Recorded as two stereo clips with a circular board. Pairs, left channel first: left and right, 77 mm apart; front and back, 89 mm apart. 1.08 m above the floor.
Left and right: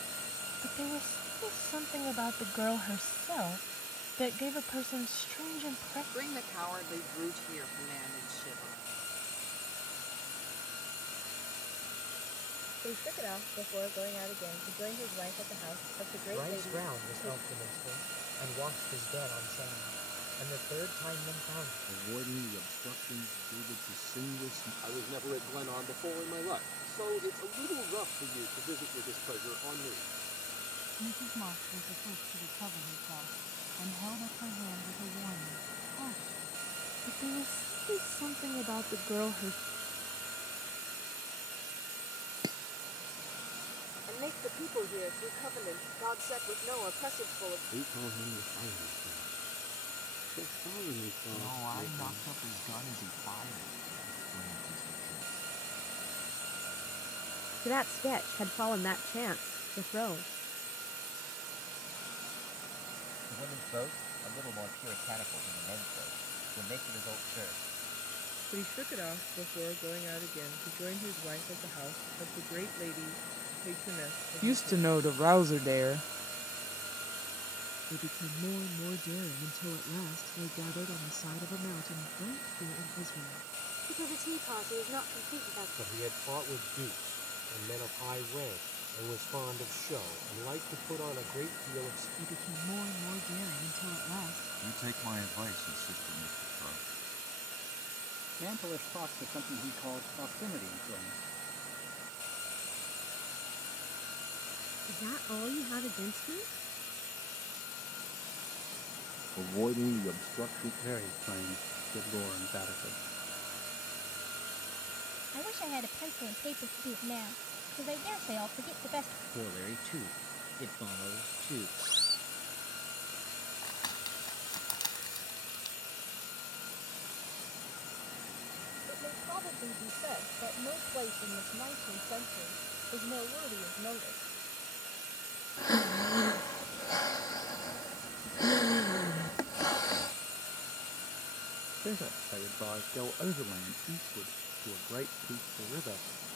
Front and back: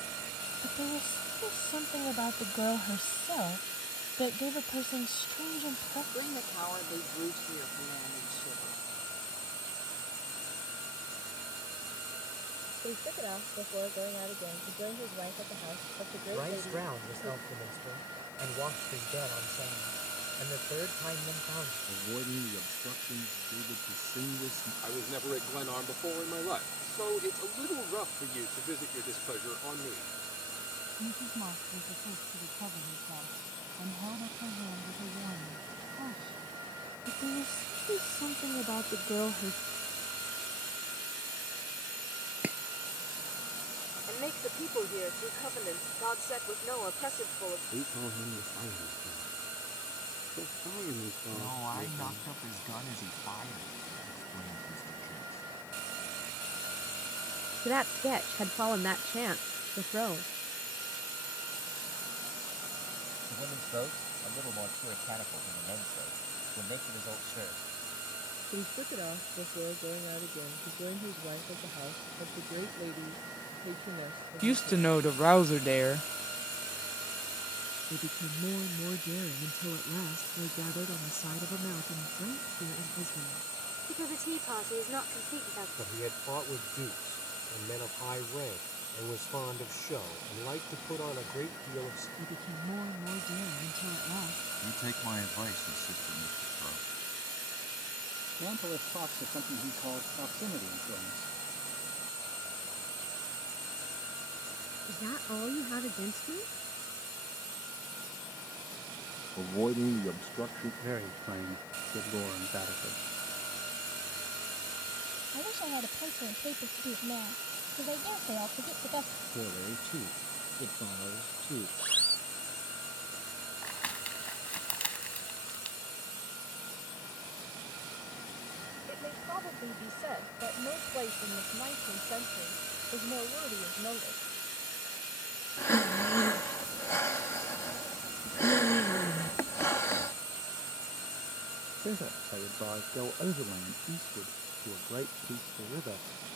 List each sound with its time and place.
0.6 s a woman speaking: 15° left
6.1 s a woman speaking: 5° right
12.8 s a woman speaking: 160° left
16.3 s a man speaking: 120° right
21.9 s a man speaking: 125° right
24.8 s a man speaking: 85° right
31.0 s a woman speaking: 165° right
37.0 s a woman speaking: 30° right
42.4 s chopping: 110° right
44.1 s a woman speaking: 55° right
47.7 s a man speaking: 115° left
51.3 s a man speaking: 55° left
57.6 s a woman speaking: 120° left
63.3 s a man speaking: 140° right
68.5 s a woman speaking: 175° right
74.4 s a woman speaking: 75° right
77.9 s a woman speaking: 60° left
83.9 s a woman speaking: 120° right
85.8 s a man speaking: 50° right
92.2 s a woman speaking: 165° right
94.6 s a man speaking: 50° right
98.4 s a man speaking: 150° right
104.9 s a woman speaking: 50° left
109.4 s a man speaking: 60° left
110.8 s a man speaking: 130° left
115.3 s a woman speaking: 165° right
119.3 s a man speaking: 10° left
121.8 s a siren: 70° right
123.6 s crumpling: 75° left
128.9 s a woman speaking: 120° right
135.6 s breathing: 60° left
141.8 s a man speaking: 165° right